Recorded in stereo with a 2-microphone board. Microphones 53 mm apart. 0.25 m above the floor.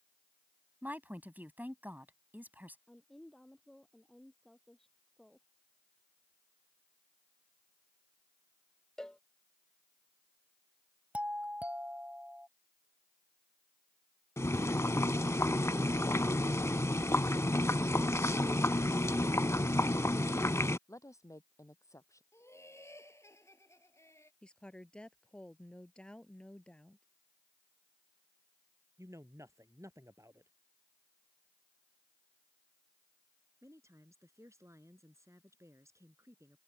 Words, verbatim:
My point of view, thank God, is pers- An indomitable and unselfish soul. Let us make an exception. He's caught her death cold, no doubt, no doubt. You know nothing, nothing about it. Many times the fierce lions and savage bears came creeping up.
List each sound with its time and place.
0.8 s a woman speaking: 35° right (ahead or behind)
2.9 s a woman speaking: 5° left (ahead or behind)
9.0 s a cowbell: 10° left (ahead or behind)
11.1 s a doorbell: 30° right (ahead or behind)
14.4 s boiling: 65° left (ahead or behind)
20.9 s a woman speaking: 75° left (ahead or behind)
22.3 s laughter: 60° left (ahead or behind)
24.4 s a woman speaking: 15° left (ahead or behind)
29.0 s a man speaking: 75° right (ahead or behind)
33.6 s a woman speaking: 65° right (ahead or behind)